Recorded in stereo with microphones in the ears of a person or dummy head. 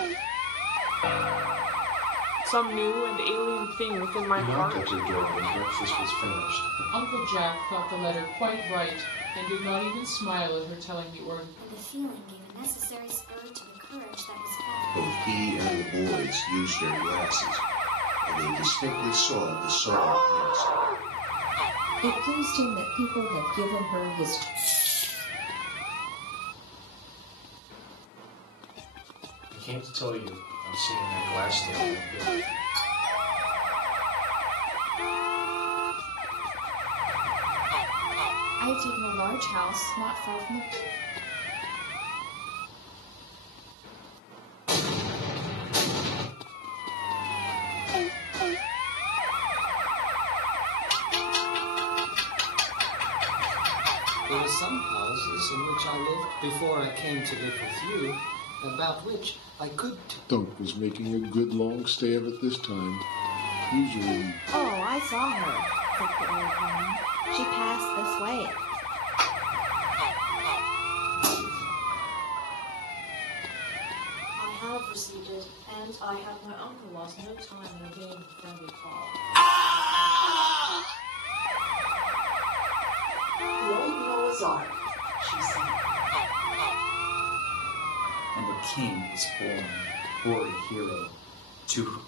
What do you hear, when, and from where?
1.0 s a piano: 45° left (ahead or behind), 0.6 m
2.5 s a woman speaking: 10° left (ahead or behind), 0.7 m
4.4 s a man speaking: centre (ahead or behind), 2.5 m
6.9 s a woman speaking: 20° right (ahead or behind), 2.5 m
11.6 s a woman speaking: 60° right (ahead or behind), 1.5 m
14.9 s a man speaking: 40° right (ahead or behind), 1.4 m
19.9 s a scream: 25° right (ahead or behind), 1.4 m
22.0 s a woman speaking: 65° right (ahead or behind), 0.8 m
24.6 s a dropped coin: 5° right (ahead or behind), 1.6 m
29.5 s a man speaking: 5° left (ahead or behind), 3 m
32.8 s a doorbell: 25° right (ahead or behind), 6 m
38.6 s a woman speaking: 65° right (ahead or behind), 1.0 m
40.7 s a cowbell: 10° right (ahead or behind), 3 m
44.7 s an explosion: 5° right (ahead or behind), 1.7 m
50.9 s ticking: 35° left (ahead or behind), 2.5 m
54.3 s a man speaking: 65° right (ahead or behind), 1.2 m
60.3 s a man speaking: 45° left (ahead or behind), 0.7 m
64.5 s a woman speaking: centre (ahead or behind), 0.6 m
69.2 s a clap: 5° right (ahead or behind), 2.5 m
71.2 s a gunshot: 65° right (ahead or behind), 2 m
74.4 s a woman speaking: 20° right (ahead or behind), 5.5 m
76.4 s a woman speaking: 20° right (ahead or behind), 3.5 m
79.3 s a scream: 5° right (ahead or behind), 2 m
83.6 s a woman speaking: 5° right (ahead or behind), 3.5 m
88.3 s a man speaking: 70° left (ahead or behind), 1.3 m